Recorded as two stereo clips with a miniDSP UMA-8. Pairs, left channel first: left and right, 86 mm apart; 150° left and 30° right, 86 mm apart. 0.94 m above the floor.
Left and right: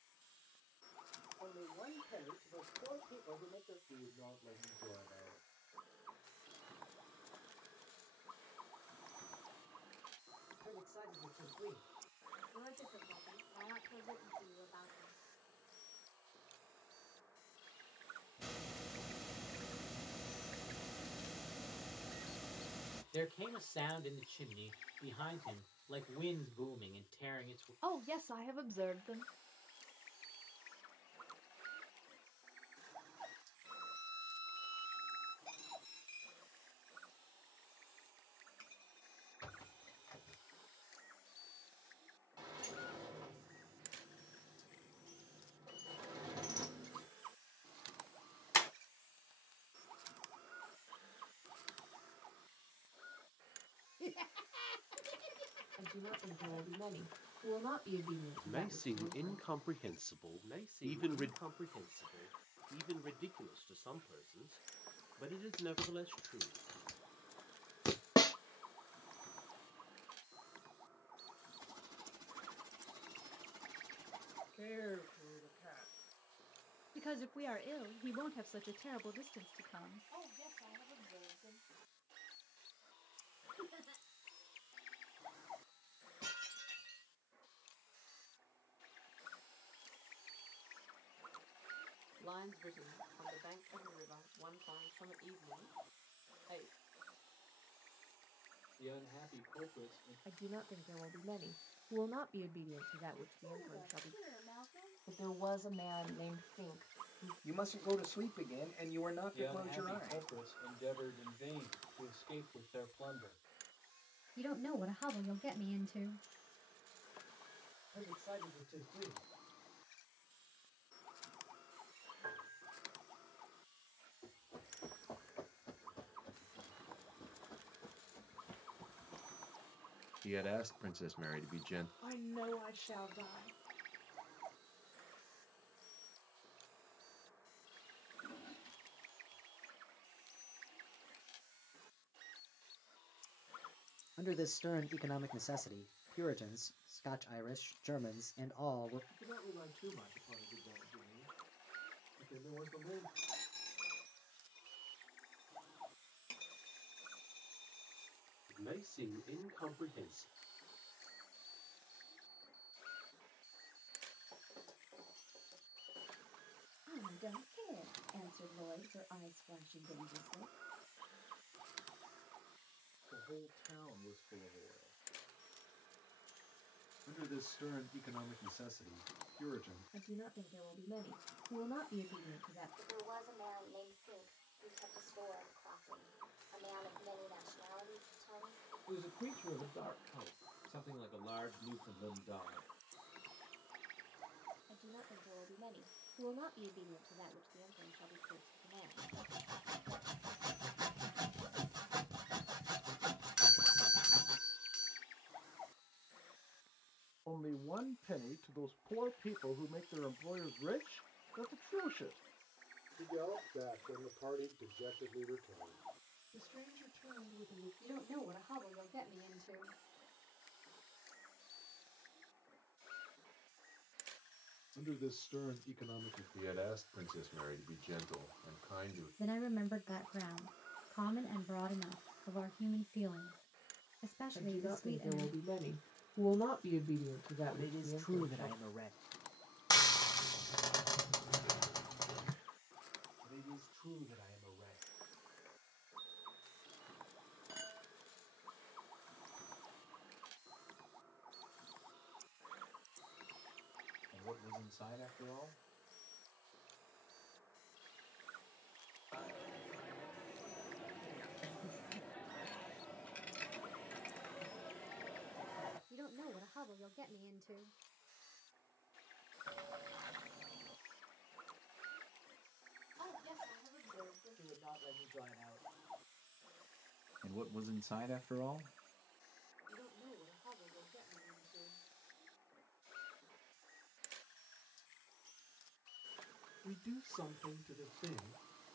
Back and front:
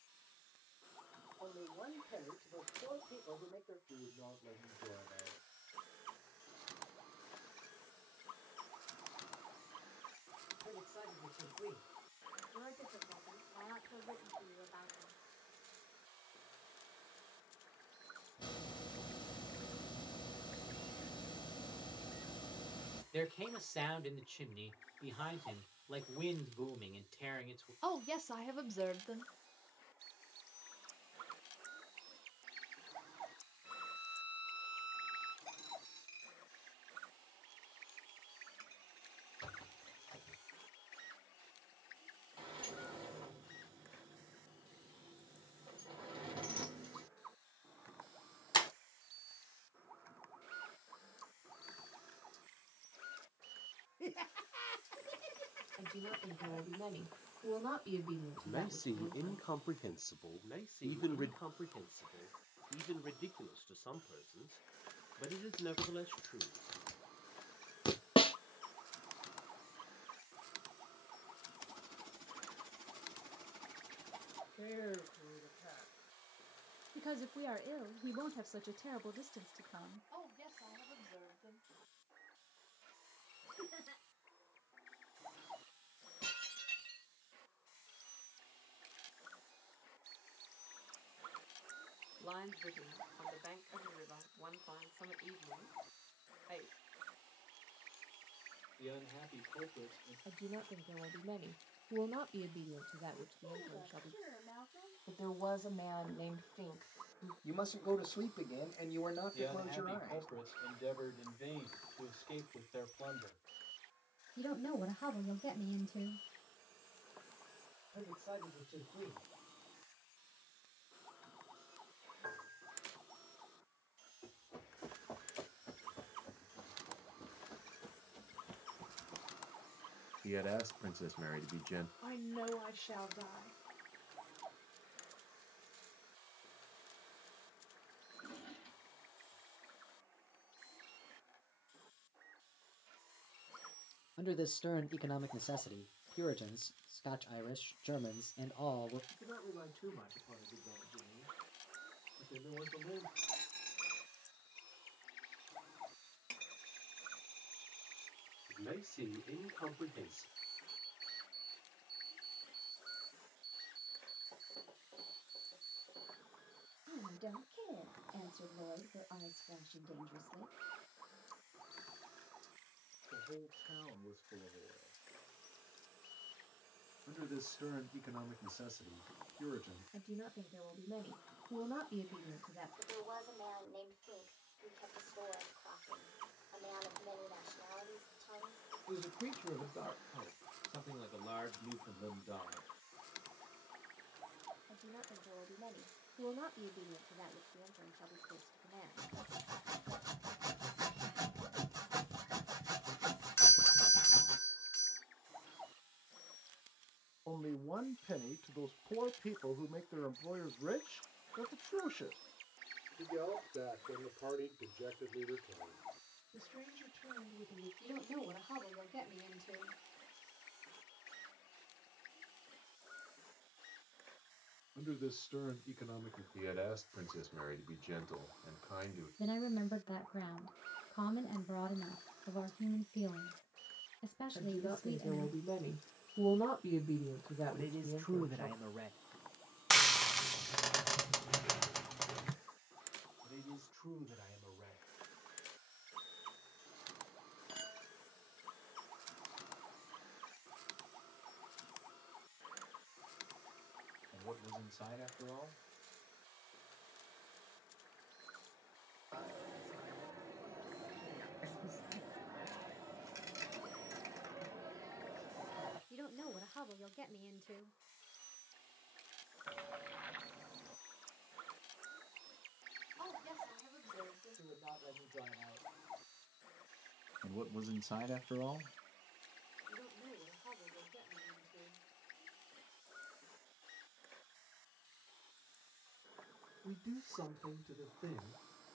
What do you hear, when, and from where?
1.4 s a man speaking: 105° left, 2.5 m
3.9 s a man speaking: 105° left, 2 m
10.6 s a man speaking: 55° right, 3 m
12.5 s a woman speaking: 85° left, 3 m
18.4 s a hiss: 175° left, 0.7 m
23.1 s a man speaking: 65° left, 1.7 m
27.8 s a woman speaking: 120° right, 0.6 m
33.6 s a violin: 100° right, 0.8 m
35.5 s a dropped coin: 110° left, 1.9 m
39.4 s a squeak: 130° left, 1.5 m
42.4 s a sliding door: 50° right, 1.6 m
48.5 s breaking glass: 140° left, 1.1 m
54.0 s laughter: 85° left, 1.1 m
55.8 s a woman speaking: 60° right, 3.5 m
58.4 s a man speaking: 165° left, 0.5 m
60.4 s a man speaking: 150° right, 0.7 m
65.5 s chewing: 130° left, 0.9 m
68.2 s a snare drum: 135° left, 0.5 m
71.6 s typing on a keyboard: 50° right, 3 m
74.5 s a woman speaking: 150° left, 1.1 m
77.0 s a woman speaking: 15° left, 0.9 m
80.1 s a woman speaking: 85° right, 2.5 m
83.6 s laughter: 95° right, 1.5 m
86.2 s dishes clattering: 45° right, 2.5 m
92.2 s a woman speaking: 95° right, 1.4 m
98.8 s a man speaking: 95° left, 2.5 m
100.2 s a woman speaking: 30° right, 0.6 m
103.2 s a woman speaking: 105° left, 2 m
105.1 s a woman speaking: 115° left, 1.8 m
107.4 s a man speaking: 135° left, 1.2 m
109.3 s a man speaking: 80° left, 3 m
114.4 s a woman speaking: 170° left, 0.9 m
117.9 s a man speaking: 50° right, 2.5 m
122.2 s a piano: 65° right, 2 m
124.2 s running footsteps: 90° left, 3 m; by 129.3 s 5° right, 1.0 m
130.2 s a man speaking: 10° right, 0.7 m
132.0 s a woman speaking: 100° left, 2.5 m
138.1 s a drawer: 75° left, 2.5 m
144.2 s a man speaking: 140° left, 0.6 m
149.1 s a man speaking: 95° left, 2 m
153.2 s a dropped coin: 75° left, 1.8 m
158.5 s a man speaking: 80° right, 2.5 m
160.3 s an alarm clock: 45° right, 2 m
166.9 s a woman speaking: 25° right, 1.4 m
173.1 s a man speaking: 20° left, 1.2 m
177.1 s a man speaking: 25° left, 1.6 m
179.9 s a woman speaking: 60° left, 1.3 m
182.8 s a woman speaking: 55° right, 3 m
188.9 s a man speaking: 70° left, 1.3 m
194.7 s a woman speaking: 80° right, 0.9 m
199.0 s sawing: 65° right, 0.7 m
203.4 s a doorbell: 165° right, 0.7 m
207.3 s a man speaking: 80° left, 0.7 m
213.0 s a man speaking: 85° right, 3 m
216.3 s a woman speaking: 70° right, 3 m
217.8 s a woman speaking: 50° right, 3 m
224.8 s a man speaking: 75° left, 1.6 m
226.3 s a man speaking: 70° right, 2.0 m
229.2 s a woman speaking: 140° left, 1.1 m
234.3 s a woman speaking: 100° left, 1.2 m
237.5 s a man speaking: 35° left, 0.6 m
239.7 s frying: 60° left, 0.5 m
243.2 s a man speaking: 80° right, 1.9 m
246.0 s a chime: 35° right, 1.3 m
247.5 s a clink: 35° right, 0.8 m
254.1 s a man speaking: 60° left, 1.9 m
259.1 s a dropped coin: 20° left, 0.6 m
265.9 s a woman speaking: 135° right, 0.7 m
269.5 s a splash: 90° right, 0.5 m
273.0 s a woman speaking: 80° right, 3 m
274.4 s a man speaking: 5° left, 1.4 m
277.2 s a man speaking: 45° right, 0.6 m
279.7 s a woman speaking: 50° right, 3 m
286.6 s a man speaking: straight ahead, 1.4 m